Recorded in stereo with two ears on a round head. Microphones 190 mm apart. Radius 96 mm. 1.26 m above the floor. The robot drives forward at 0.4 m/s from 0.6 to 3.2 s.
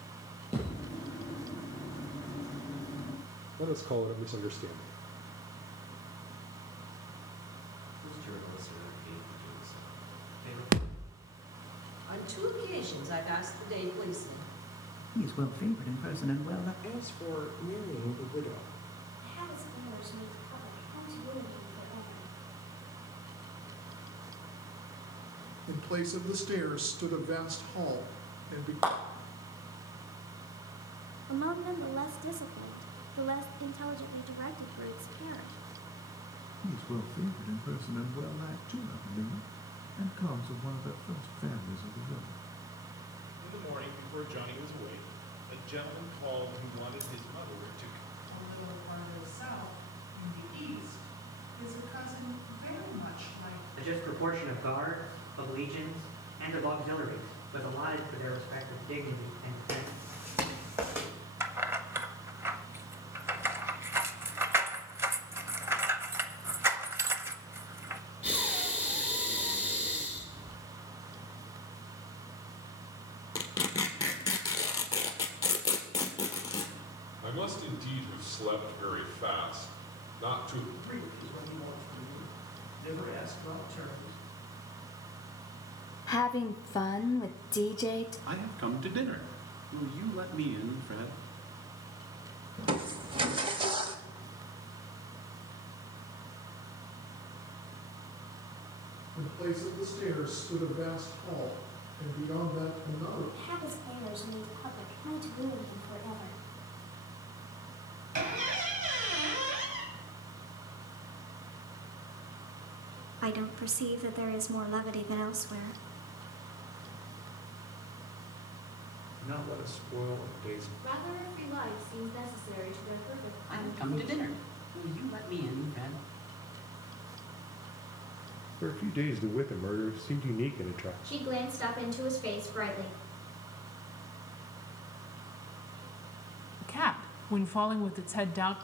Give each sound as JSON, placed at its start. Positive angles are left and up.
{"t": 0.5, "sound": "a thud", "side_deg": -15, "distance_m": 9.0}
{"t": 3.6, "sound": "a man speaking", "side_deg": -35, "distance_m": 0.7}
{"t": 8.0, "sound": "a man speaking", "side_deg": -80, "distance_m": 5.5}
{"t": 10.7, "sound": "a thud", "side_deg": -45, "distance_m": 0.9}
{"t": 12.1, "sound": "a woman speaking", "side_deg": -70, "distance_m": 5.0}
{"t": 15.2, "sound": "a man speaking", "side_deg": 10, "distance_m": 1.6}
{"t": 16.8, "sound": "a woman speaking", "side_deg": 10, "distance_m": 3.5}
{"t": 19.2, "sound": "a woman speaking", "side_deg": -45, "distance_m": 6.5}
{"t": 25.7, "sound": "a woman speaking", "side_deg": -65, "distance_m": 1.5}
{"t": 28.8, "sound": "a clap", "side_deg": -10, "distance_m": 5.0}
{"t": 31.3, "sound": "a woman speaking", "side_deg": -70, "distance_m": 1.3}
{"t": 36.6, "sound": "a man speaking", "side_deg": -10, "distance_m": 1.4}
{"t": 43.4, "sound": "a man speaking", "side_deg": -50, "distance_m": 5.0}
{"t": 47.0, "sound": "scissors", "side_deg": -15, "distance_m": 2.5}
{"t": 48.3, "sound": "a woman speaking", "side_deg": -70, "distance_m": 8.0}
{"t": 53.8, "sound": "a man speaking", "side_deg": -70, "distance_m": 3.5}
{"t": 59.7, "sound": "footsteps", "side_deg": -10, "distance_m": 3.0}
{"t": 61.4, "sound": "keys jangling", "side_deg": -10, "distance_m": 0.6}
{"t": 68.2, "sound": "breathing", "side_deg": -5, "distance_m": 2.5}
{"t": 73.3, "sound": "tearing paper", "side_deg": 20, "distance_m": 2.0}
{"t": 77.2, "sound": "a man speaking", "side_deg": -45, "distance_m": 5.0}
{"t": 80.7, "sound": "a man speaking", "side_deg": -40, "distance_m": 9.5}
{"t": 86.1, "sound": "a woman speaking", "side_deg": 20, "distance_m": 0.6}
{"t": 88.3, "sound": "a man speaking", "side_deg": -70, "distance_m": 1.9}
{"t": 92.6, "sound": "crushing", "side_deg": -25, "distance_m": 1.1}
{"t": 99.2, "sound": "a woman speaking", "side_deg": -20, "distance_m": 6.0}
{"t": 103.3, "sound": "a woman speaking", "side_deg": -30, "distance_m": 3.5}
{"t": 108.1, "sound": "a squeak", "side_deg": -45, "distance_m": 3.0}
{"t": 113.2, "sound": "a woman speaking", "side_deg": -75, "distance_m": 1.5}
{"t": 119.2, "sound": "a man speaking", "side_deg": -35, "distance_m": 4.0}
{"t": 120.8, "sound": "a woman speaking", "side_deg": -60, "distance_m": 4.5}
{"t": 123.5, "sound": "a man speaking", "side_deg": -5, "distance_m": 3.5}
{"t": 128.6, "sound": "a man speaking", "side_deg": 0, "distance_m": 1.2}
{"t": 131.0, "sound": "a woman speaking", "side_deg": -20, "distance_m": 3.5}
{"t": 136.6, "sound": "a woman speaking", "side_deg": 10, "distance_m": 0.9}